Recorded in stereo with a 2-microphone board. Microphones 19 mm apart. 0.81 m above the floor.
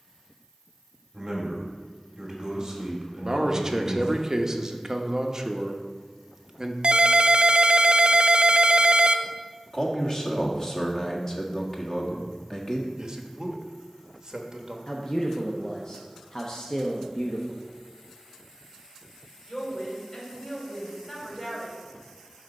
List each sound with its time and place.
1.1 s a man speaking: 20° right (ahead or behind), 2.5 m
3.2 s a man speaking: 30° right (ahead or behind), 0.9 m
6.8 s a ringtone: 70° right (ahead or behind), 0.5 m
9.7 s a man speaking: 25° left (ahead or behind), 1.5 m
13.0 s a man speaking: 35° right (ahead or behind), 1.1 m
14.9 s a man speaking: 35° left (ahead or behind), 0.8 m
19.5 s a woman speaking: 25° left (ahead or behind), 4 m